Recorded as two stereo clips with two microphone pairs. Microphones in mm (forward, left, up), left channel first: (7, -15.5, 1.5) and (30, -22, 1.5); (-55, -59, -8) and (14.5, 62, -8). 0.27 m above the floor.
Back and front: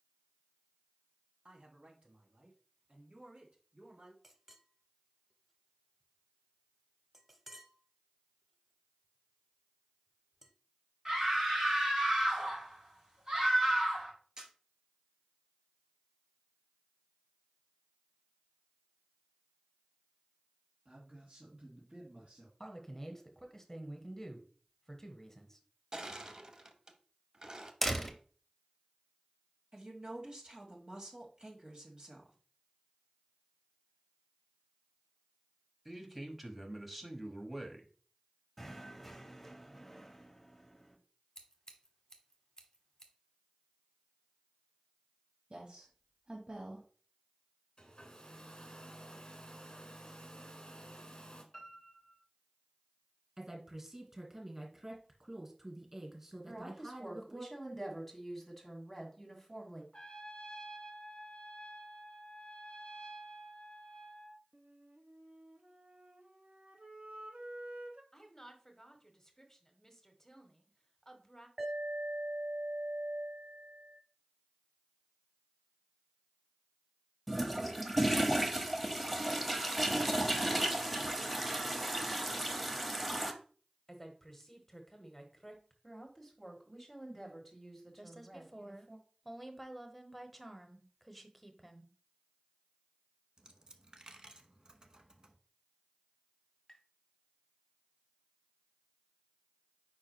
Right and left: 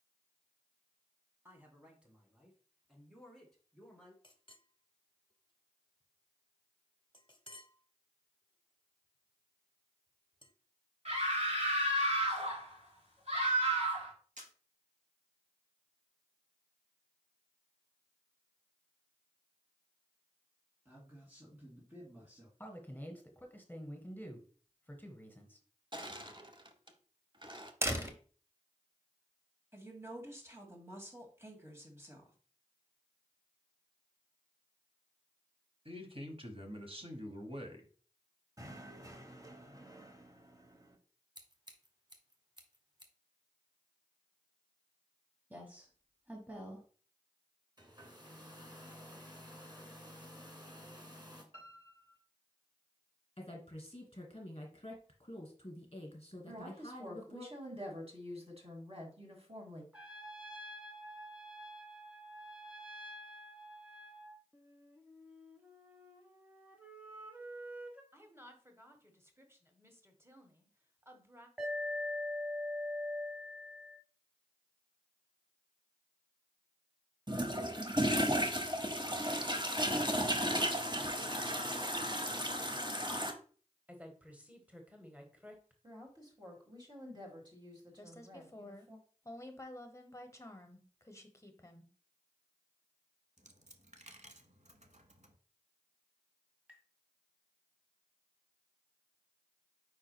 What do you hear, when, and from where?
1.4 s a man speaking: 10° right, 1.6 m; by 4.1 s 40° right, 3 m
4.2 s a clink: 90° right, 0.7 m
11.1 s a scream: 40° left, 3 m
14.4 s a camera shutter: 45° left, 2 m
20.9 s a man speaking: 15° right, 2.5 m
22.6 s a man speaking: 170° right, 1.2 m
25.9 s crushing: 25° left, 0.8 m
27.8 s a door slam: 90° left, 0.9 m
29.7 s a woman speaking: straight ahead, 1.7 m
35.9 s a man speaking: 65° left, 1.2 m
38.6 s knocking: 90° left, 0.8 m
41.4 s scissors: 110° left, 1.2 m
45.5 s a woman speaking: 10° right, 1.3 m
47.8 s a hair dryer: 115° left, 1.5 m
51.5 s a piano: 95° left, 1.9 m
53.4 s a woman speaking: 80° right, 2 m
56.5 s a woman speaking: 85° left, 2 m
59.9 s a trumpet: 135° left, 1.6 m
64.5 s a flute: 15° right, 1.1 m
68.1 s a woman speaking: 115° left, 1.2 m
71.6 s an alarm: 20° right, 2.5 m
77.3 s a toilet flushing: 70° left, 0.9 m
83.9 s a woman speaking: 120° left, 1.2 m
85.8 s a woman speaking: 75° left, 1.8 m
88.0 s a woman speaking: 105° right, 1.0 m
93.4 s a dropped coin: 35° left, 0.7 m
96.7 s tapping: 130° left, 1.7 m